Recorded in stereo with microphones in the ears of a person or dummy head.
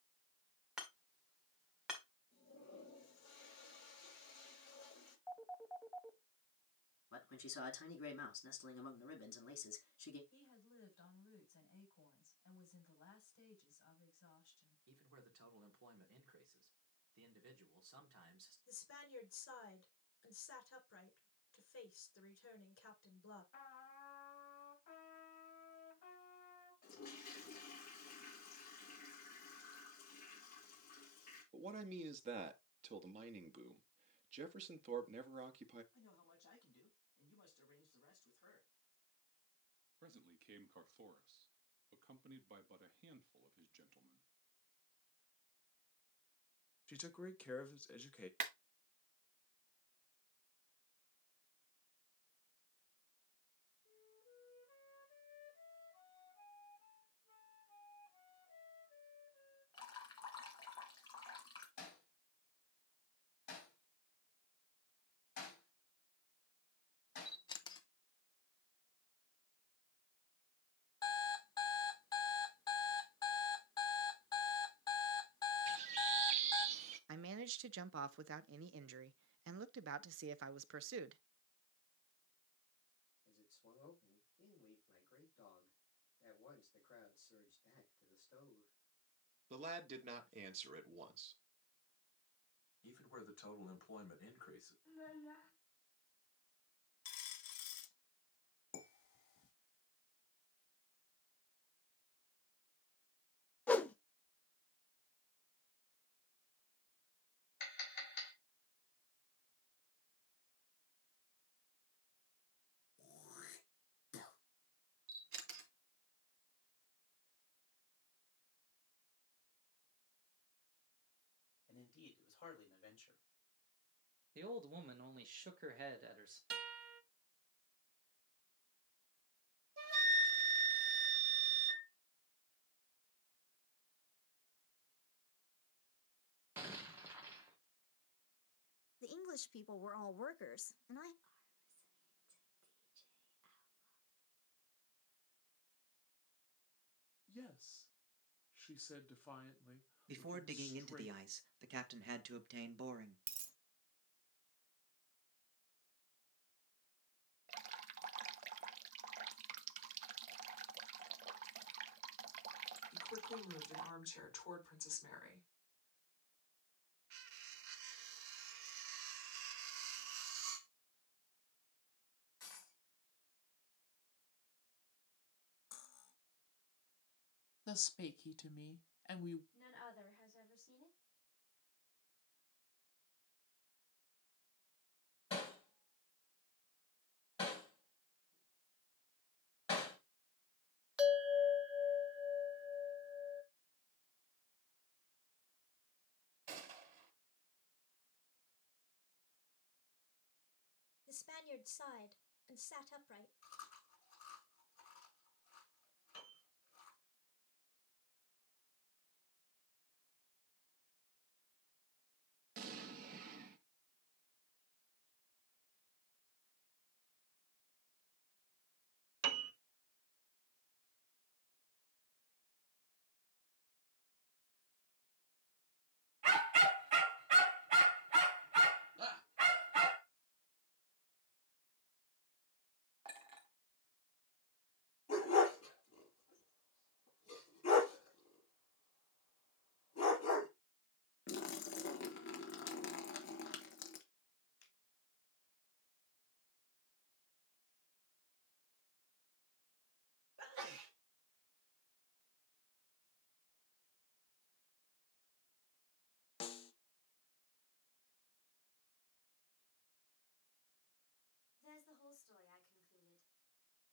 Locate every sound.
0.8 s hammering: 5° right (ahead or behind), 1.9 m
2.3 s a toilet flushing: 50° left (ahead or behind), 6 m
5.3 s a phone ringing: 5° left (ahead or behind), 1.2 m
7.1 s a man speaking: 75° left (ahead or behind), 3 m
10.3 s a woman speaking: 60° left (ahead or behind), 6 m
14.9 s a man speaking: 80° right, 2.5 m
18.7 s a woman speaking: 70° left (ahead or behind), 5 m
23.5 s a trumpet: 45° left (ahead or behind), 2.5 m
26.8 s a toilet flushing: 45° left (ahead or behind), 2.0 m
31.5 s a man speaking: 35° right (ahead or behind), 1.1 m
35.9 s a man speaking: 50° left (ahead or behind), 6 m
40.0 s a man speaking: 55° right (ahead or behind), 1.4 m
46.9 s a man speaking: 15° left (ahead or behind), 0.7 m
48.4 s a clap: 45° right (ahead or behind), 0.9 m
53.9 s a flute: 50° left (ahead or behind), 5 m
59.7 s dripping: 25° left (ahead or behind), 1.9 m
61.8 s hammering: 55° left (ahead or behind), 4 m
67.2 s a camera shutter: 20° left (ahead or behind), 0.7 m
71.0 s an alarm clock: 25° left (ahead or behind), 0.9 m
75.7 s a bird: 35° right (ahead or behind), 0.6 m
77.1 s a man speaking: 60° right (ahead or behind), 0.6 m
83.2 s a man speaking: 40° left (ahead or behind), 4.5 m
89.5 s a man speaking: 35° right (ahead or behind), 1.5 m
92.8 s a man speaking: 60° left (ahead or behind), 5.5 m
94.8 s a child speaking: 5° left (ahead or behind), 2 m
97.0 s a dropped coin: 55° left (ahead or behind), 0.7 m
98.7 s dishes clattering: 60° left (ahead or behind), 2 m
103.7 s a whoosh: 15° left (ahead or behind), 0.5 m
107.6 s tapping: 50° left (ahead or behind), 5 m
113.0 s throat clearing: 70° left (ahead or behind), 3 m
115.1 s a camera shutter: 65° right (ahead or behind), 1.9 m
121.7 s a man speaking: 40° left (ahead or behind), 5.5 m
124.3 s a man speaking: 40° right (ahead or behind), 1.4 m
126.5 s a guitar: 55° right (ahead or behind), 1.7 m
129.8 s a flute: 45° right (ahead or behind), 1.8 m
136.6 s an explosion: 10° right (ahead or behind), 1.1 m
139.0 s a woman speaking: 70° left (ahead or behind), 0.5 m
141.2 s whispering: 60° right (ahead or behind), 1.2 m
147.3 s a woman speaking: 5° left (ahead or behind), 1.5 m
150.1 s a man speaking: 60° right (ahead or behind), 1.3 m
153.3 s a dropped coin: 60° right (ahead or behind), 0.7 m
157.5 s dripping: 35° right (ahead or behind), 0.5 m
162.9 s a woman speaking: 45° left (ahead or behind), 6.5 m
167.1 s cutlery clinking: 70° right (ahead or behind), 0.8 m
172.4 s a dropped coin: 20° left (ahead or behind), 3 m
175.7 s cutlery clinking: 70° left (ahead or behind), 2.5 m
177.7 s a woman speaking: 65° left (ahead or behind), 1.3 m
179.5 s a woman speaking: 70° left (ahead or behind), 4 m
185.3 s hammering: 30° left (ahead or behind), 3.5 m
191.0 s a bell: centre (ahead or behind), 0.7 m
196.5 s a gunshot: 40° right (ahead or behind), 2.5 m
201.1 s a woman speaking: 65° left (ahead or behind), 1.1 m
203.4 s chewing: 40° left (ahead or behind), 6.5 m
206.1 s a piano: 35° left (ahead or behind), 3 m
212.6 s an explosion: 50° right (ahead or behind), 1.1 m
219.2 s a piano: 65° right (ahead or behind), 1.5 m
226.2 s a dog barking: 45° right (ahead or behind), 1.8 m
229.0 s a shout: 25° right (ahead or behind), 1.9 m
233.1 s a clink: 35° right (ahead or behind), 1.5 m
235.1 s a dog barking: 35° left (ahead or behind), 6.5 m
241.3 s a splash: 55° left (ahead or behind), 1.0 m
244.6 s a finger snap: 70° left (ahead or behind), 3 m
250.4 s a sneeze: 75° right (ahead or behind), 2.5 m
256.4 s a snare drum: 30° left (ahead or behind), 0.6 m
261.6 s a woman speaking: 55° left (ahead or behind), 5 m